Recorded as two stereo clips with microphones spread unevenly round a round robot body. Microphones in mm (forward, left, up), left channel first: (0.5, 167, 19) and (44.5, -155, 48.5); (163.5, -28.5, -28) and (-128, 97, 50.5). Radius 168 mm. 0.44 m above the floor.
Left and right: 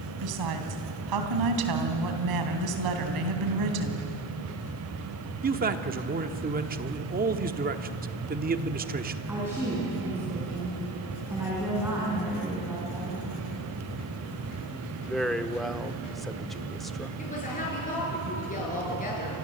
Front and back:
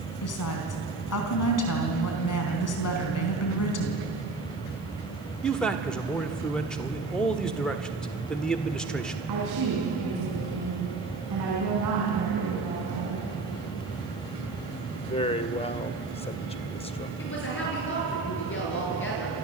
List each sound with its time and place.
0.2 s a woman speaking: 65° right, 3.5 m
5.4 s a man speaking: 65° right, 1.2 m
9.3 s a woman speaking: 165° right, 5 m
15.0 s a man speaking: 15° left, 1.1 m
17.2 s a woman speaking: 30° left, 6.5 m